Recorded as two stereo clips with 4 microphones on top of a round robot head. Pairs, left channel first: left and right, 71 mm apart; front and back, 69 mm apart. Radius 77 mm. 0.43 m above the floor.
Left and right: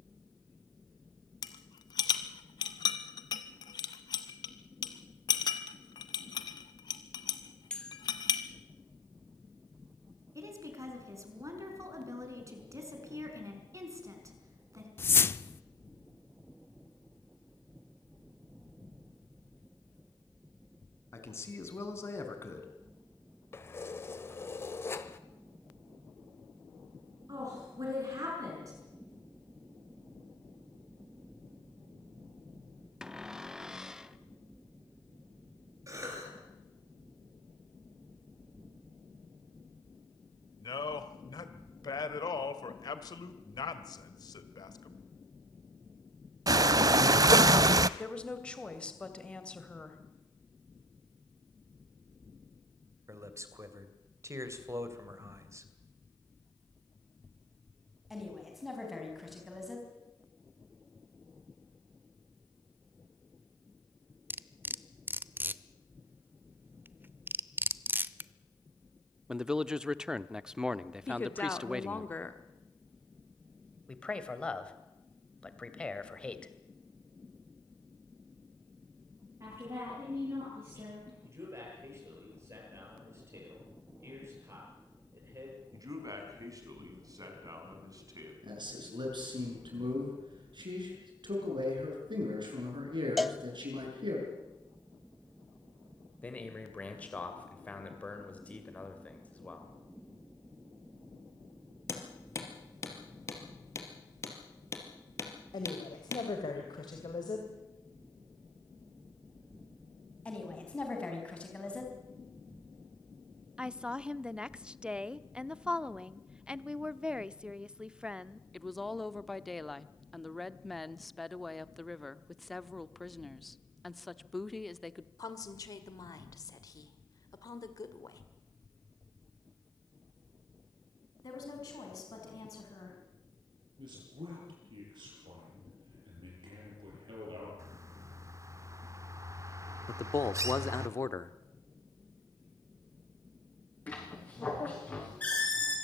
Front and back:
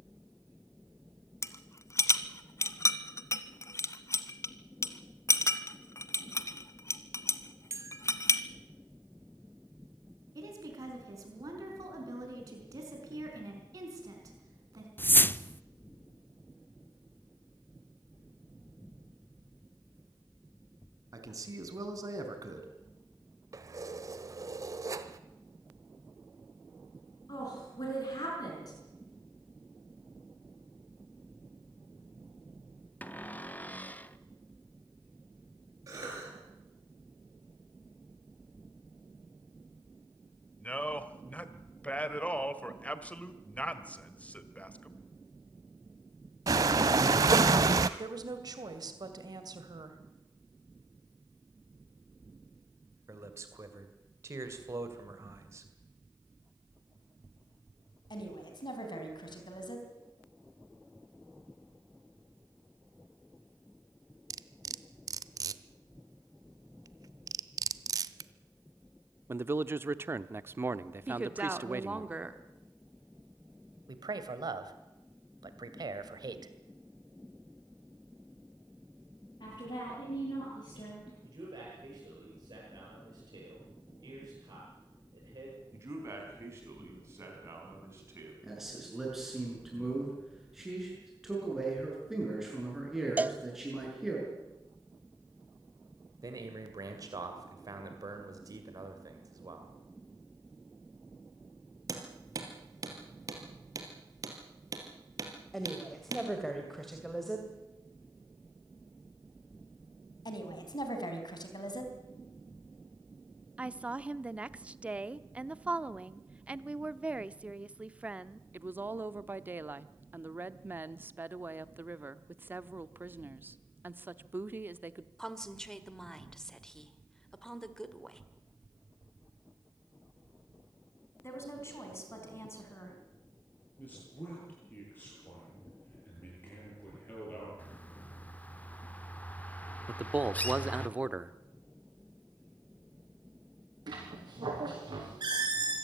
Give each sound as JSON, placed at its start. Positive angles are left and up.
{"t": 1.4, "sound": "a rattle", "azimuth_deg": 50, "distance_m": 1.0}
{"t": 7.7, "sound": "a bell", "azimuth_deg": 165, "distance_m": 1.3}
{"t": 10.3, "sound": "a woman speaking", "azimuth_deg": -135, "distance_m": 5.0}
{"t": 15.0, "sound": "a whoosh", "azimuth_deg": 50, "distance_m": 0.7}
{"t": 21.1, "sound": "a man speaking", "azimuth_deg": 140, "distance_m": 4.0}
{"t": 23.5, "sound": "keys jangling", "azimuth_deg": 145, "distance_m": 1.4}
{"t": 27.3, "sound": "a woman speaking", "azimuth_deg": -40, "distance_m": 6.0}
{"t": 33.0, "sound": "a cupboard door", "azimuth_deg": -20, "distance_m": 1.1}
{"t": 35.9, "sound": "a cough", "azimuth_deg": -130, "distance_m": 9.5}
{"t": 40.6, "sound": "a man speaking", "azimuth_deg": 70, "distance_m": 1.9}
{"t": 46.5, "sound": "breathing", "azimuth_deg": -125, "distance_m": 0.5}
{"t": 48.0, "sound": "a woman speaking", "azimuth_deg": 165, "distance_m": 2.5}
{"t": 53.1, "sound": "a man speaking", "azimuth_deg": -135, "distance_m": 2.5}
{"t": 58.1, "sound": "a woman speaking", "azimuth_deg": 0, "distance_m": 4.5}
{"t": 64.3, "sound": "cutlery clinking", "azimuth_deg": -150, "distance_m": 0.8}
{"t": 69.3, "sound": "a man speaking", "azimuth_deg": -165, "distance_m": 0.8}
{"t": 71.1, "sound": "a woman speaking", "azimuth_deg": 130, "distance_m": 1.2}
{"t": 73.9, "sound": "a man speaking", "azimuth_deg": 165, "distance_m": 2.0}
{"t": 79.4, "sound": "a woman speaking", "azimuth_deg": -35, "distance_m": 9.5}
{"t": 81.2, "sound": "a man speaking", "azimuth_deg": -140, "distance_m": 9.0}
{"t": 85.7, "sound": "a man speaking", "azimuth_deg": -125, "distance_m": 5.5}
{"t": 88.4, "sound": "a man speaking", "azimuth_deg": -95, "distance_m": 7.0}
{"t": 93.2, "sound": "a cowbell", "azimuth_deg": 180, "distance_m": 0.9}
{"t": 96.2, "sound": "a man speaking", "azimuth_deg": 160, "distance_m": 2.5}
{"t": 101.9, "sound": "hammering", "azimuth_deg": 140, "distance_m": 3.0}
{"t": 105.5, "sound": "a woman speaking", "azimuth_deg": 85, "distance_m": 2.5}
{"t": 110.2, "sound": "a woman speaking", "azimuth_deg": 15, "distance_m": 4.0}
{"t": 113.6, "sound": "a woman speaking", "azimuth_deg": -145, "distance_m": 0.7}
{"t": 118.5, "sound": "a woman speaking", "azimuth_deg": 180, "distance_m": 0.8}
{"t": 125.2, "sound": "a woman speaking", "azimuth_deg": 80, "distance_m": 2.0}
{"t": 131.2, "sound": "a woman speaking", "azimuth_deg": 50, "distance_m": 4.5}
{"t": 133.8, "sound": "a man speaking", "azimuth_deg": -70, "distance_m": 9.0}
{"t": 137.6, "sound": "a bird", "azimuth_deg": -65, "distance_m": 1.0}
{"t": 139.9, "sound": "a man speaking", "azimuth_deg": 120, "distance_m": 1.0}
{"t": 143.9, "sound": "a squeak", "azimuth_deg": 155, "distance_m": 7.0}